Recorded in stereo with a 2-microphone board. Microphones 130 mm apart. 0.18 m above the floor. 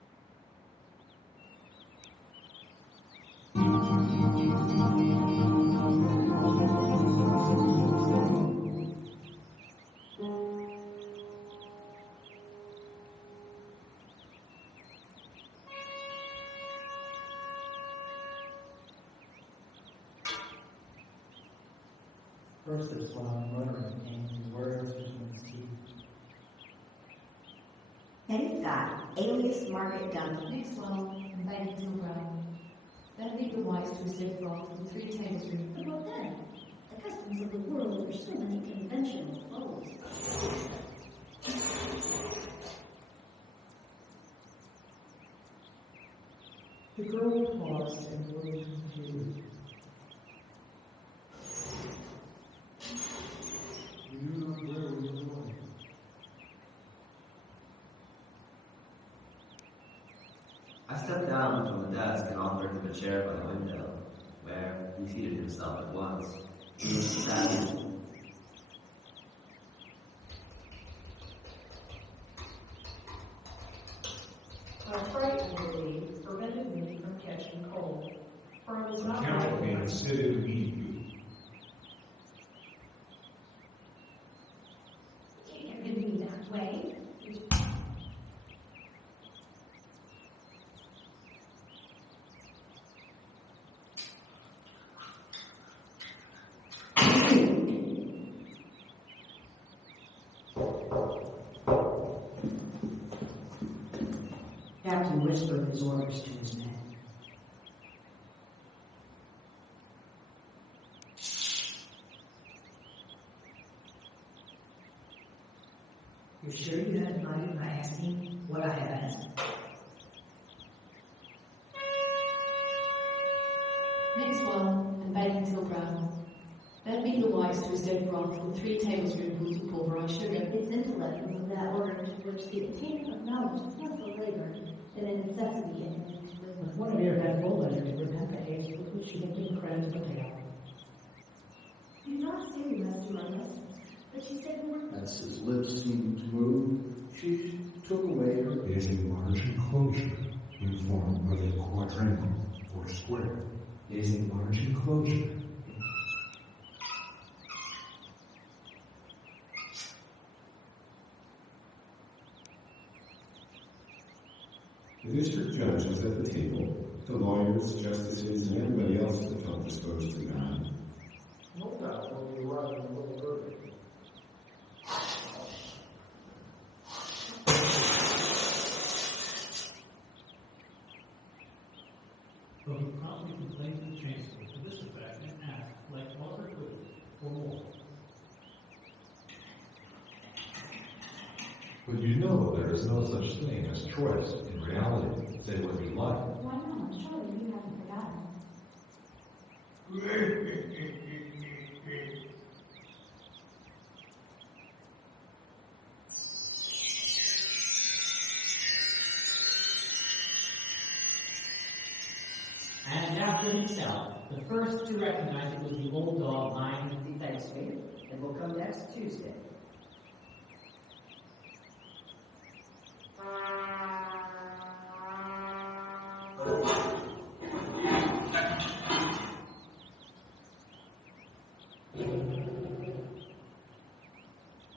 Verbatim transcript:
First, this loud muttering came through words between his teeth. Hey, Scott, alias Margaret Dunn. Maxwell, invited to Rome. Then leave the wives to slip off to the three tablespoons. But what then? The customs of the world are so many conventional clothes. The girl paused and was confused. Do you know where we are going? I stepped down from the desk and offered him a chair by the window, where he seated himself at once. He was sad. A frightened disease prevented me from catching cold, for I was not counted me instead to meet you. You can't get me that way. Captain whispered his orders to his men. You're sure you hadn't minded my asking what I had asked? Maxwell and baking till brown. Then beat the whites to a stiff broth with three tablespoonfuls of pulverized sugar. It's intellect without order to which the attainment of knowledge is less a labor than a necessity in it. With one of your handful letters with that behaves with which you have been credited with the tale. Do not say we must do our lessons, but she said we were. As his lips seemed to move, she took away her. It is a large enclosure in form of a quadrangle or square. It is a large enclosure. The district judge was at the table, the lawyers, justices, and everybody else that felt disposed to God. No doubt when we arrived in the little verdict. So he promptly complained to the chancellor to this effect and asked, like Margaret Wood, for more. But you know there is no such thing as choice. In reality, say what you like. Why not? Surely you haven't forgotten. And after himself, the first to recognize it was the old dog lying in the Thanksgiving, and will come next Tuesday.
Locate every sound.
3.5 s a guitar: 55° left (ahead or behind), 0.7 m
10.2 s a piano: 5° right (ahead or behind), 1.5 m
15.7 s a trumpet: 5° right (ahead or behind), 1.9 m
20.2 s a snare drum: 20° right (ahead or behind), 1.4 m
22.6 s a man speaking: 15° left (ahead or behind), 1.4 m
28.3 s a woman speaking: centre (ahead or behind), 1.6 m
30.5 s a woman speaking: 30° right (ahead or behind), 1.3 m
35.7 s a woman speaking: 5° right (ahead or behind), 1.3 m
40.0 s dishes clattering: 55° right (ahead or behind), 1.2 m
47.0 s a woman speaking: 25° left (ahead or behind), 1.4 m
51.3 s dishes clattering: 5° left (ahead or behind), 0.9 m
54.1 s a man speaking: 5° right (ahead or behind), 1.4 m
60.9 s a man speaking: 5° left (ahead or behind), 1.3 m
66.8 s a zipper: 70° right (ahead or behind), 1.5 m
70.2 s typing on a keyboard: 20° right (ahead or behind), 1.2 m
74.8 s a woman speaking: 20° right (ahead or behind), 1.6 m
79.0 s a man speaking: 5° right (ahead or behind), 1.1 m
85.4 s a woman speaking: 35° right (ahead or behind), 1.7 m
87.5 s hammering: 10° left (ahead or behind), 0.8 m
94.0 s chewing: 35° right (ahead or behind), 1.8 m
97.0 s a drill: 10° left (ahead or behind), 0.9 m
100.6 s knocking: 5° left (ahead or behind), 1.1 m
102.0 s running footsteps: 65° right (ahead or behind), 0.8 m; by 104.5 s 5° left (ahead or behind), 1.1 m
104.8 s a man speaking: 10° right (ahead or behind), 1.5 m
111.2 s a dropped coin: 45° right (ahead or behind), 0.9 m
116.4 s a man speaking: 15° right (ahead or behind), 1.7 m
119.4 s a clap: 10° left (ahead or behind), 1.4 m
121.7 s a trumpet: 15° left (ahead or behind), 0.7 m
124.2 s a woman speaking: 5° right (ahead or behind), 1.2 m
130.5 s a woman speaking: 15° left (ahead or behind), 1.2 m
136.6 s a man speaking: 15° left (ahead or behind), 1.1 m
142.0 s a woman speaking: centre (ahead or behind), 1.9 m
144.9 s a man speaking: 20° right (ahead or behind), 1.1 m
148.6 s a man speaking: 25° right (ahead or behind), 1.7 m
153.9 s a man speaking: 40° right (ahead or behind), 1.3 m
155.8 s a squeak: 15° left (ahead or behind), 0.6 m
159.7 s cutlery clinking: 35° right (ahead or behind), 0.8 m
165.0 s a man speaking: 60° right (ahead or behind), 2.0 m
171.5 s a man speaking: 20° right (ahead or behind), 1.0 m
174.8 s breathing: 5° left (ahead or behind), 1.0 m
177.5 s breaking glass: 45° right (ahead or behind), 1.4 m
182.7 s a man speaking: 30° right (ahead or behind), 1.8 m
189.3 s writing: 55° right (ahead or behind), 2.0 m
191.9 s a man speaking: 15° left (ahead or behind), 1.0 m
196.4 s a woman speaking: 15° right (ahead or behind), 1.3 m
199.9 s laughter: 10° left (ahead or behind), 1.3 m
206.1 s a chime: 15° left (ahead or behind), 0.7 m
212.8 s a man speaking: 35° right (ahead or behind), 2.0 m
217.0 s a man speaking: 40° right (ahead or behind), 1.8 m
223.2 s a trumpet: 40° right (ahead or behind), 1.1 m
226.4 s dishes clattering: 45° left (ahead or behind), 1.0 m
231.9 s cutlery clinking: 45° right (ahead or behind), 1.4 m